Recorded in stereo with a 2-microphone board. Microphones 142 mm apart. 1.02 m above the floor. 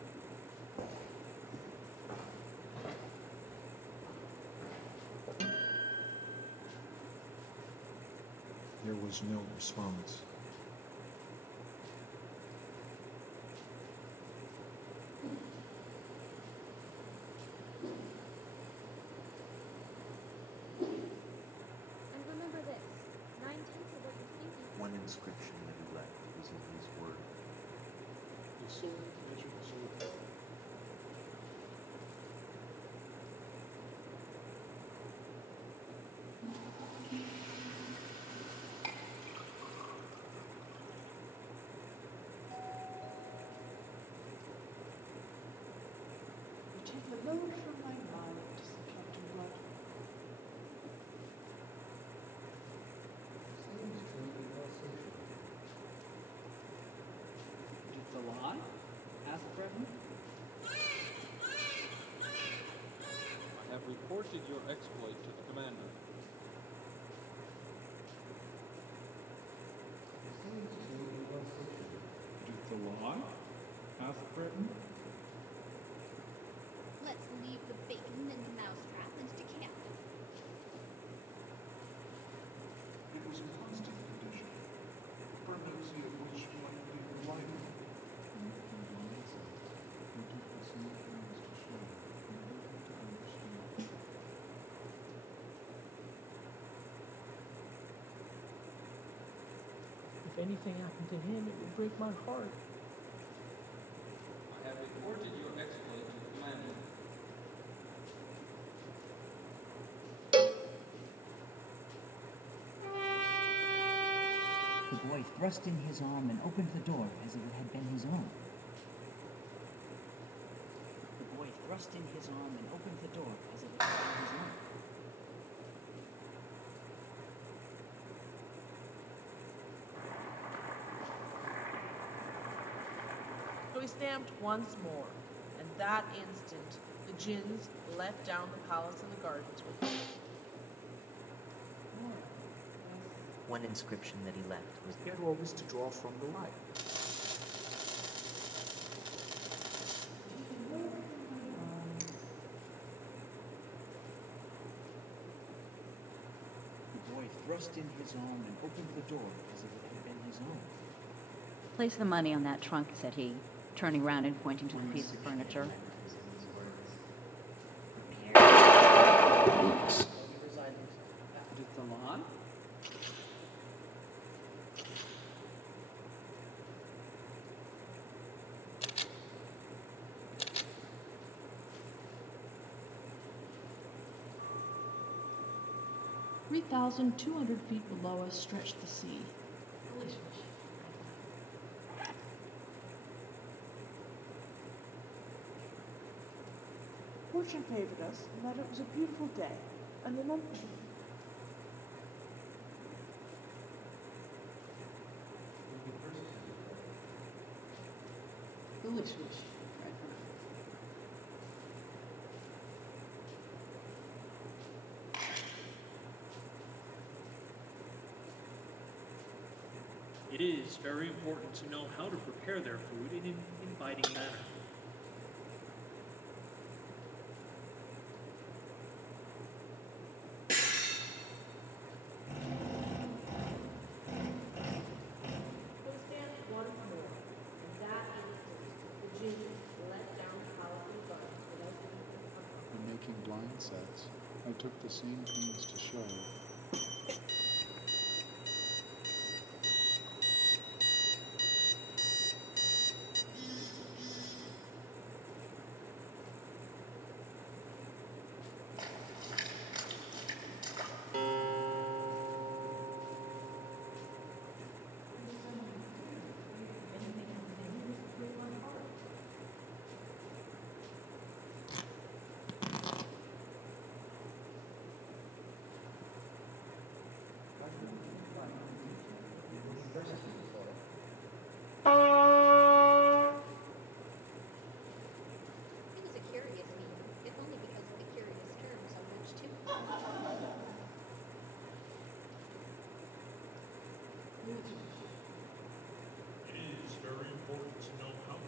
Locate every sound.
0.8 s footsteps: 45° right (ahead or behind), 3 m; by 5.3 s 15° left (ahead or behind), 8 m
5.4 s a guitar: 55° right (ahead or behind), 2 m
8.8 s a man speaking: 25° left (ahead or behind), 0.5 m
15.2 s a whoosh: 35° right (ahead or behind), 9.5 m
22.1 s a woman speaking: 30° right (ahead or behind), 0.7 m
24.8 s a man speaking: 25° right (ahead or behind), 1.5 m
28.6 s a man speaking: 45° right (ahead or behind), 2.5 m
30.0 s a cowbell: 5° left (ahead or behind), 1.1 m
36.4 s a toilet flushing: 85° right, 8 m
38.8 s a clink: 50° right (ahead or behind), 4 m
42.5 s a doorbell: 40° right (ahead or behind), 4.5 m
46.7 s a woman speaking: 35° right (ahead or behind), 2.5 m
53.5 s a man speaking: 15° left (ahead or behind), 5.5 m
57.9 s a man speaking: 60° right (ahead or behind), 2 m
60.6 s a baby crying: 65° right (ahead or behind), 2.5 m
63.6 s a man speaking: 35° right (ahead or behind), 0.9 m
70.2 s a man speaking: 80° right, 6 m
72.4 s a man speaking: 60° right (ahead or behind), 1.6 m
77.0 s a woman speaking: 60° right (ahead or behind), 1.3 m
83.1 s a man speaking: 60° right (ahead or behind), 4.5 m
88.3 s a man speaking: 20° left (ahead or behind), 1.8 m
93.8 s a snare drum: 65° right (ahead or behind), 1.3 m
100.2 s a man speaking: 35° left (ahead or behind), 0.8 m
104.5 s a man speaking: 35° right (ahead or behind), 8 m
110.3 s a cowbell: 35° right (ahead or behind), 0.5 m
112.8 s a trumpet: 60° right (ahead or behind), 3 m
114.9 s a man speaking: 70° left (ahead or behind), 0.6 m
121.2 s a man speaking: 50° right (ahead or behind), 0.9 m
123.8 s a clap: 30° right (ahead or behind), 5 m
129.9 s chopping: 25° right (ahead or behind), 7 m
133.7 s a woman speaking: centre (ahead or behind), 1.2 m
139.8 s a snare drum: 5° left (ahead or behind), 0.8 m
141.9 s a woman speaking: 65° right (ahead or behind), 2 m
143.5 s a man speaking: centre (ahead or behind), 1.0 m
145.1 s a man speaking: 20° right (ahead or behind), 1.1 m
146.8 s frying: 30° right (ahead or behind), 1.1 m
150.2 s a woman speaking: 30° right (ahead or behind), 8.5 m
152.0 s a finger snap: 75° right (ahead or behind), 1.7 m
156.9 s a man speaking: 80° right, 1.5 m
161.8 s a woman speaking: 10° right (ahead or behind), 0.6 m
164.7 s a man speaking: 70° right (ahead or behind), 8 m
168.3 s a drill: 15° left (ahead or behind), 0.8 m
170.2 s a man speaking: 50° right (ahead or behind), 4.5 m
171.5 s a man speaking: 25° left (ahead or behind), 2 m
172.8 s a camera shutter: 80° right, 6.5 m
178.8 s a camera shutter: 45° left (ahead or behind), 0.6 m
184.4 s a flute: 60° right (ahead or behind), 0.6 m
186.5 s a woman speaking: 35° left (ahead or behind), 1.1 m
189.9 s a woman speaking: 5° left (ahead or behind), 4 m
191.9 s a zipper: 15° right (ahead or behind), 0.8 m
197.3 s a woman speaking: 25° right (ahead or behind), 1.5 m
200.5 s a snare drum: 60° right (ahead or behind), 4.5 m
205.7 s a man speaking: 30° right (ahead or behind), 4.5 m
208.8 s a woman speaking: 25° left (ahead or behind), 2.5 m
215.1 s a camera shutter: 30° right (ahead or behind), 5 m
220.3 s a man speaking: 5° right (ahead or behind), 2.5 m
224.0 s breaking glass: 35° right (ahead or behind), 3.5 m
230.5 s breaking glass: 80° right, 7.5 m
232.3 s a drill: 20° right (ahead or behind), 3 m
235.8 s a woman speaking: 65° right (ahead or behind), 3 m
242.7 s a man speaking: 35° right (ahead or behind), 0.9 m
245.3 s a bell: 50° right (ahead or behind), 0.6 m
247.3 s an alarm clock: 25° left (ahead or behind), 0.9 m
253.3 s a phone buzzing: 60° right (ahead or behind), 7.5 m
258.8 s a splash: 30° right (ahead or behind), 4 m
261.1 s a guitar: 90° right, 2.5 m
265.1 s a woman speaking: 15° right (ahead or behind), 6 m
266.8 s a man speaking: 45° right (ahead or behind), 7 m
271.7 s tearing paper: 35° left (ahead or behind), 0.8 m
277.6 s a man speaking: 70° right (ahead or behind), 5.5 m
279.6 s a man speaking: 60° right (ahead or behind), 4.5 m
281.9 s a trumpet: 50° left (ahead or behind), 0.6 m
285.9 s a woman speaking: 85° right, 2.5 m
289.7 s laughter: 25° right (ahead or behind), 0.9 m
294.4 s a woman speaking: 85° right, 9.5 m
296.4 s a man speaking: 20° right (ahead or behind), 4 m